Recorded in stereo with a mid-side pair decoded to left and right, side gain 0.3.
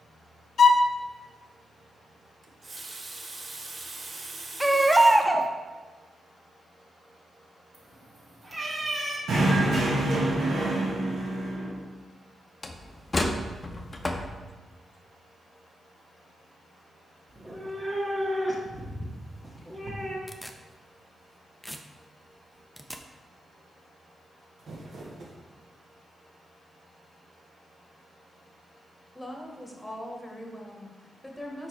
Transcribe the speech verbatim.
Love was all very well, but there must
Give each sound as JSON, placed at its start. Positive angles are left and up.
{"t": 0.6, "sound": "a violin", "azimuth_deg": 60, "distance_m": 0.7}
{"t": 2.4, "sound": "a running tap", "azimuth_deg": -45, "distance_m": 0.9}
{"t": 4.6, "sound": "a baby crying", "azimuth_deg": -10, "distance_m": 0.7}
{"t": 7.7, "sound": "a cat meowing", "azimuth_deg": -45, "distance_m": 2.0}
{"t": 9.3, "sound": "knocking", "azimuth_deg": -70, "distance_m": 1.5}
{"t": 12.6, "sound": "a door slam", "azimuth_deg": 35, "distance_m": 0.7}
{"t": 17.3, "sound": "a cat meowing", "azimuth_deg": -15, "distance_m": 1.6}
{"t": 20.3, "sound": "tearing paper", "azimuth_deg": 0, "distance_m": 0.6}
{"t": 24.6, "sound": "crumpling", "azimuth_deg": -70, "distance_m": 1.3}
{"t": 29.1, "sound": "a woman speaking", "azimuth_deg": 15, "distance_m": 1.4}